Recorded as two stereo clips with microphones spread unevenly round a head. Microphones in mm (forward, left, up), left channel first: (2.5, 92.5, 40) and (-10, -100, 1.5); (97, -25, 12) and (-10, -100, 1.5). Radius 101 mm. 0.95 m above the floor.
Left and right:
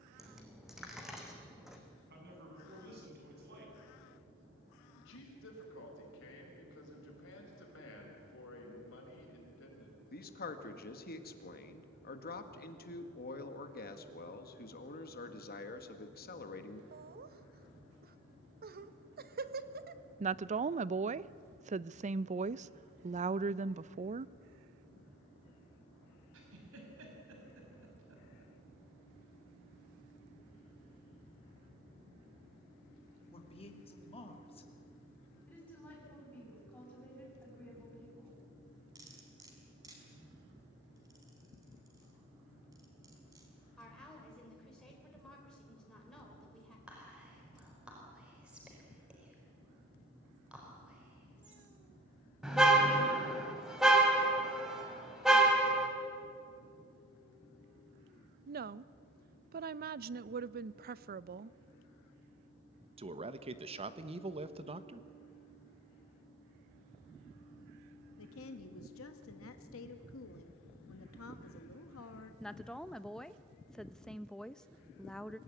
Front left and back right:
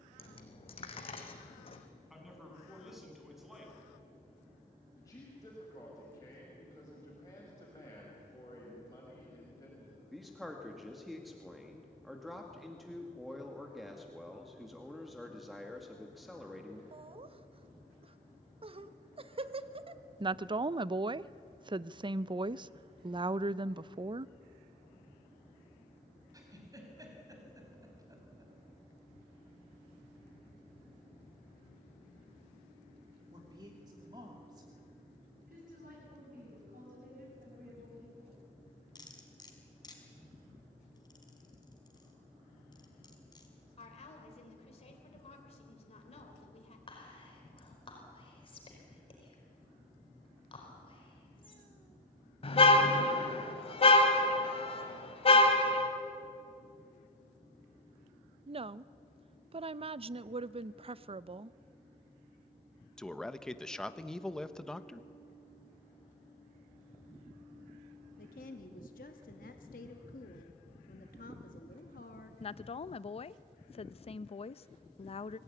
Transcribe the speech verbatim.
I've never before listened to its like. Chief difficulty came because of Japan's demand for a money independent. These cartridges, he explained, are dropped into oil or gas wells whose owners are desirous of accelerating. Not at all, my boy, said the same voice, louder than before. We're beings of Mars. It is delightful to be with cultivated, agreeable people. Our allies in the crusade for democracy must not know that we have... I will always be with you. Always. No, but I imagine it would have been preferable. To eradicate the shopping evil, laughed the doctor. The candy was just in that state of cooling when the top is a little hard. Not at all, my boy, said the same voice, louder.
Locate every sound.
0.2 s a dropped coin: straight ahead, 2.5 m
2.1 s a man speaking: 55° right, 8 m
5.0 s a man speaking: 110° left, 6 m
10.1 s a man speaking: 125° left, 1.9 m
16.9 s laughter: 110° right, 1.2 m
20.2 s a woman speaking: 110° right, 0.5 m
26.3 s a giggle: 85° right, 5 m
33.3 s a man speaking: 150° left, 2.5 m
35.5 s a woman speaking: 170° left, 8 m
39.0 s cutlery clinking: 20° right, 4 m
43.8 s a woman speaking: straight ahead, 3.5 m
46.9 s whispering: 10° right, 5 m
52.4 s a car horn: 5° right, 2.5 m
58.5 s a woman speaking: 110° right, 0.6 m
63.0 s a man speaking: 50° right, 1.0 m
68.2 s a woman speaking: 70° left, 1.2 m
72.4 s a woman speaking: 5° right, 0.6 m